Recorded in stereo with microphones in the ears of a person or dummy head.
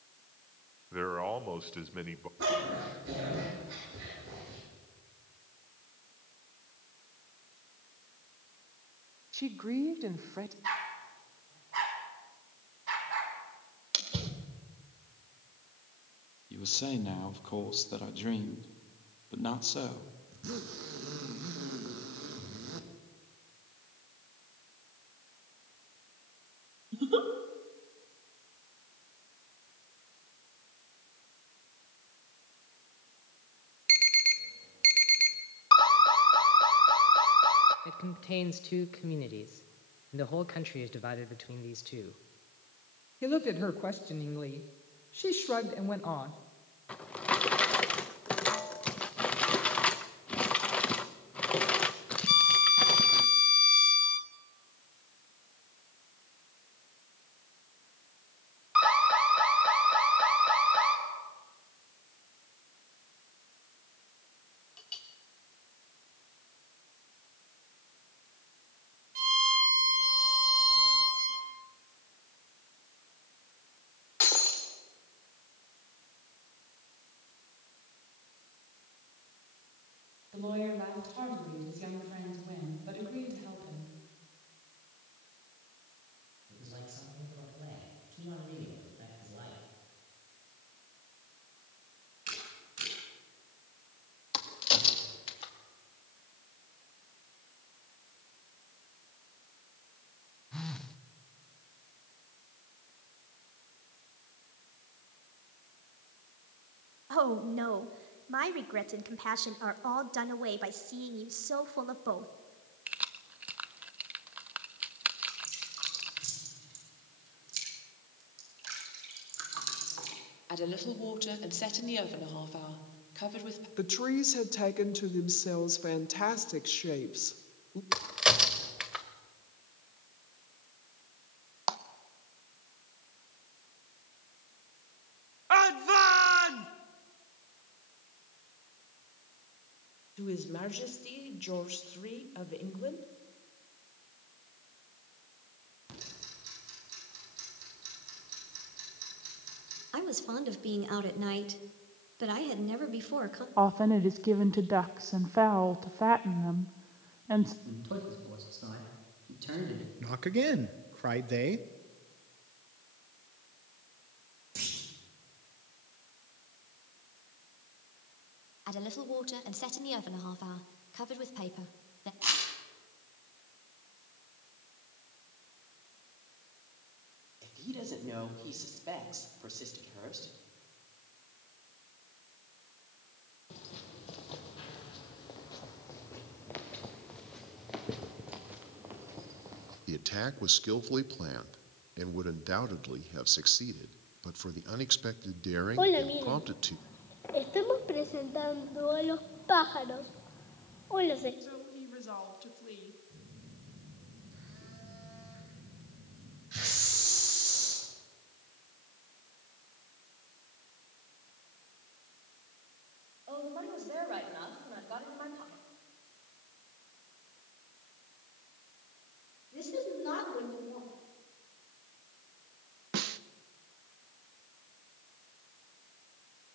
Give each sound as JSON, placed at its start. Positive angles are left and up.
{"t": 0.9, "sound": "a man speaking", "side_deg": -5, "distance_m": 0.7}
{"t": 2.4, "sound": "a dog barking", "side_deg": -65, "distance_m": 9.0}
{"t": 9.3, "sound": "a woman speaking", "side_deg": -15, "distance_m": 0.7}
{"t": 10.6, "sound": "a dog barking", "side_deg": -65, "distance_m": 4.5}
{"t": 13.9, "sound": "a splash", "side_deg": -35, "distance_m": 2.0}
{"t": 16.5, "sound": "a man speaking", "side_deg": 40, "distance_m": 1.6}
{"t": 20.3, "sound": "a zipper", "side_deg": -75, "distance_m": 1.7}
{"t": 26.9, "sound": "a giggle", "side_deg": -35, "distance_m": 2.0}
{"t": 33.9, "sound": "an alarm", "side_deg": -40, "distance_m": 0.9}
{"t": 35.7, "sound": "an alarm", "side_deg": 20, "distance_m": 0.7}
{"t": 37.9, "sound": "a man speaking", "side_deg": 50, "distance_m": 0.5}
{"t": 43.2, "sound": "a woman speaking", "side_deg": 10, "distance_m": 0.8}
{"t": 46.9, "sound": "a drawer", "side_deg": 10, "distance_m": 0.7}
{"t": 52.3, "sound": "a violin", "side_deg": 55, "distance_m": 0.5}
{"t": 58.8, "sound": "an alarm", "side_deg": -5, "distance_m": 2.5}
{"t": 64.8, "sound": "a clink", "side_deg": 5, "distance_m": 3.0}
{"t": 69.2, "sound": "a violin", "side_deg": -50, "distance_m": 6.5}
{"t": 74.2, "sound": "breaking glass", "side_deg": 15, "distance_m": 1.1}
{"t": 80.3, "sound": "a woman speaking", "side_deg": -45, "distance_m": 6.5}
{"t": 86.5, "sound": "a man speaking", "side_deg": -45, "distance_m": 8.0}
{"t": 92.3, "sound": "a camera shutter", "side_deg": -45, "distance_m": 6.0}
{"t": 94.3, "sound": "a crack", "side_deg": 35, "distance_m": 2.5}
{"t": 100.5, "sound": "a phone buzzing", "side_deg": 5, "distance_m": 0.8}
{"t": 107.1, "sound": "a woman speaking", "side_deg": -65, "distance_m": 1.1}
{"t": 112.9, "sound": "keys jangling", "side_deg": -5, "distance_m": 0.6}
{"t": 115.3, "sound": "dripping", "side_deg": -70, "distance_m": 4.5}
{"t": 120.5, "sound": "a woman speaking", "side_deg": 50, "distance_m": 2.5}
{"t": 123.8, "sound": "a woman speaking", "side_deg": 40, "distance_m": 0.8}
{"t": 127.9, "sound": "a crack", "side_deg": 0, "distance_m": 1.7}
{"t": 131.7, "sound": "a clap", "side_deg": -30, "distance_m": 0.8}
{"t": 135.5, "sound": "a shout", "side_deg": -60, "distance_m": 0.6}
{"t": 140.2, "sound": "a woman speaking", "side_deg": 35, "distance_m": 1.5}
{"t": 145.9, "sound": "ticking", "side_deg": -80, "distance_m": 9.0}
{"t": 149.9, "sound": "a woman speaking", "side_deg": -75, "distance_m": 1.6}
{"t": 153.6, "sound": "a woman speaking", "side_deg": -15, "distance_m": 0.5}
{"t": 157.7, "sound": "a man speaking", "side_deg": -85, "distance_m": 3.0}
{"t": 160.0, "sound": "a man speaking", "side_deg": -55, "distance_m": 0.7}
{"t": 164.6, "sound": "a clunk", "side_deg": -45, "distance_m": 3.5}
{"t": 168.7, "sound": "a woman speaking", "side_deg": 75, "distance_m": 1.0}
{"t": 172.2, "sound": "crumpling", "side_deg": -10, "distance_m": 8.5}
{"t": 177.4, "sound": "a woman speaking", "side_deg": -20, "distance_m": 3.5}
{"t": 183.5, "sound": "footsteps", "side_deg": 45, "distance_m": 3.0}
{"t": 189.9, "sound": "a man speaking", "side_deg": -80, "distance_m": 0.6}
{"t": 195.8, "sound": "a child speaking", "side_deg": 15, "distance_m": 1.0}
{"t": 201.4, "sound": "a woman speaking", "side_deg": 75, "distance_m": 2.0}
{"t": 203.1, "sound": "a phone buzzing", "side_deg": -80, "distance_m": 9.0}
{"t": 206.5, "sound": "a hiss", "side_deg": -85, "distance_m": 9.0}
{"t": 213.3, "sound": "a woman speaking", "side_deg": -35, "distance_m": 4.0}
{"t": 219.5, "sound": "a woman speaking", "side_deg": 45, "distance_m": 5.0}
{"t": 222.9, "sound": "a snare drum", "side_deg": -55, "distance_m": 0.6}